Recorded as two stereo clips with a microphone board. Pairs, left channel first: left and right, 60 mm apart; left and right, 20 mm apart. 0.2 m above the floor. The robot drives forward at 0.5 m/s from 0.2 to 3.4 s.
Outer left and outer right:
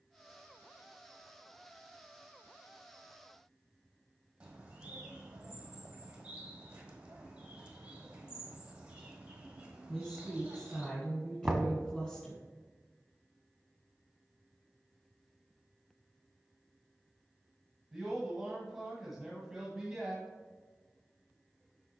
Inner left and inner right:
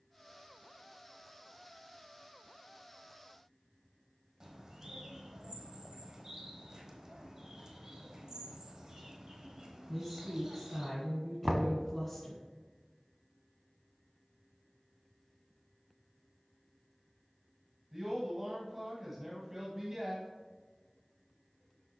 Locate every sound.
4.4 s a bird: 20° right (ahead or behind), 1.3 m
9.9 s a woman speaking: 15° left (ahead or behind), 1.9 m
11.4 s knocking: 5° right (ahead or behind), 1.0 m
17.9 s a woman speaking: 5° right (ahead or behind), 1.6 m